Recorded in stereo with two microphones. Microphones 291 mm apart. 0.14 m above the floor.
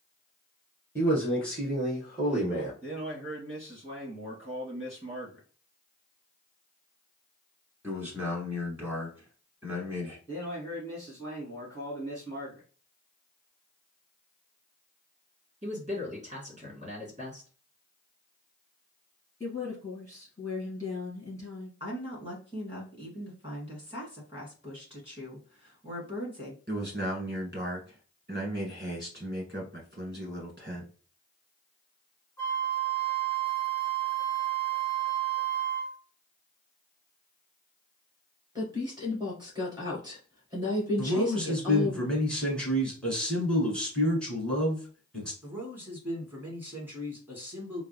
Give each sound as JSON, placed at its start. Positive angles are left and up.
{"t": 0.9, "sound": "a man speaking", "side_deg": 10, "distance_m": 1.8}
{"t": 2.8, "sound": "a man speaking", "side_deg": -25, "distance_m": 1.6}
{"t": 7.8, "sound": "a man speaking", "side_deg": -5, "distance_m": 1.1}
{"t": 10.3, "sound": "a man speaking", "side_deg": 10, "distance_m": 1.4}
{"t": 15.6, "sound": "a man speaking", "side_deg": -25, "distance_m": 2.0}
{"t": 19.4, "sound": "a woman speaking", "side_deg": 10, "distance_m": 2.0}
{"t": 21.8, "sound": "a woman speaking", "side_deg": -20, "distance_m": 1.2}
{"t": 26.7, "sound": "a man speaking", "side_deg": -35, "distance_m": 1.3}
{"t": 32.4, "sound": "a flute", "side_deg": 10, "distance_m": 0.5}
{"t": 38.5, "sound": "a woman speaking", "side_deg": -15, "distance_m": 1.9}
{"t": 41.0, "sound": "a man speaking", "side_deg": 5, "distance_m": 1.4}
{"t": 45.4, "sound": "a man speaking", "side_deg": -5, "distance_m": 1.1}